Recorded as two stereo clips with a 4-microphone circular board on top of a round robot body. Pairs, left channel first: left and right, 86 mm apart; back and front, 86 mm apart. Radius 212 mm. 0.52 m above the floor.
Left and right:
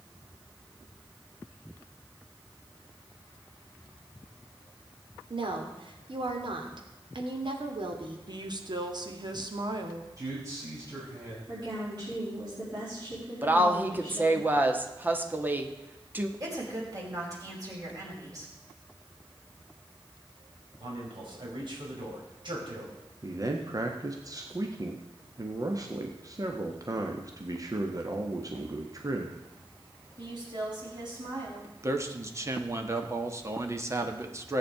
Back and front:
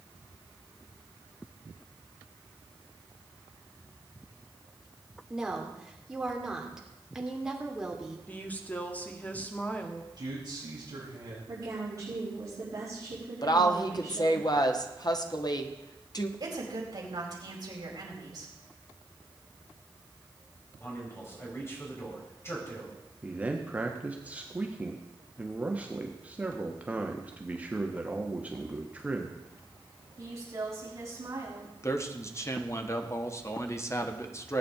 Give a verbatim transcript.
No, you are not, and you never will be. You still see his smile. Jude seized her hand. Her gown, too, was the best she could. But all he could say was, huskily, to... It's a good thing not to answer your enemies. On impulse, I reached for the door, jerked it open. He then practiced squeaking and rustling several times to be sure that all was in good trim. You still see his smile. Thurston's chin went up also, and he sat a bit straight.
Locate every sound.
5.3 s a woman speaking: 80° right, 2.5 m
8.3 s a woman speaking: 110° right, 2 m
10.2 s a man speaking: 40° right, 5 m
11.5 s a woman speaking: 55° right, 6.5 m
13.4 s a woman speaking: 155° right, 1.8 m
16.4 s a woman speaking: 40° right, 4.5 m
20.8 s a man speaking: 120° right, 4.5 m
23.2 s a man speaking: 65° right, 1.7 m
30.2 s a woman speaking: 55° right, 5.5 m
31.8 s a man speaking: 135° right, 1.8 m